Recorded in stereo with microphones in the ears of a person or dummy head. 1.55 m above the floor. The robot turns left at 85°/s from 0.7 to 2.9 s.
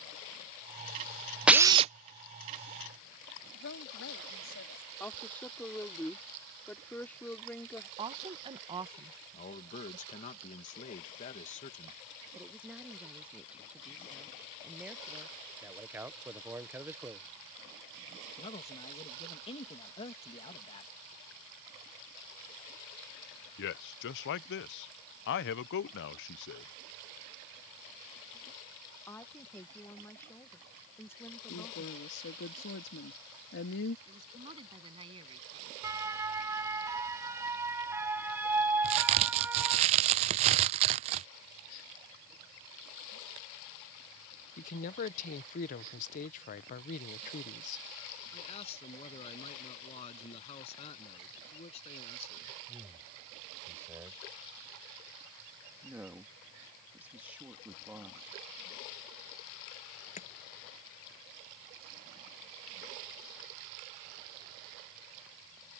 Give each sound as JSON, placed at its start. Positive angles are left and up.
{"t": 1.5, "sound": "a drill", "azimuth_deg": -5}
{"t": 3.5, "sound": "a woman speaking", "side_deg": 80}
{"t": 5.0, "sound": "a woman speaking", "side_deg": 10}
{"t": 8.0, "sound": "a woman speaking", "side_deg": -25}
{"t": 9.3, "sound": "a man speaking", "side_deg": 40}
{"t": 12.3, "sound": "a woman speaking", "side_deg": -5}
{"t": 15.6, "sound": "a man speaking", "side_deg": -15}
{"t": 18.4, "sound": "a man speaking", "side_deg": 35}
{"t": 23.6, "sound": "a man speaking", "side_deg": 65}
{"t": 29.1, "sound": "a woman speaking", "side_deg": 15}
{"t": 31.5, "sound": "a woman speaking", "side_deg": 70}
{"t": 34.0, "sound": "a woman speaking", "side_deg": -30}
{"t": 35.8, "sound": "a siren", "side_deg": -20}
{"t": 38.8, "sound": "a crack", "side_deg": -40}
{"t": 44.6, "sound": "a man speaking", "side_deg": 50}
{"t": 48.3, "sound": "a man speaking", "side_deg": 35}
{"t": 52.7, "sound": "a man speaking", "side_deg": -15}
{"t": 55.8, "sound": "a woman speaking", "side_deg": -15}
{"t": 60.2, "sound": "chopping", "side_deg": 40}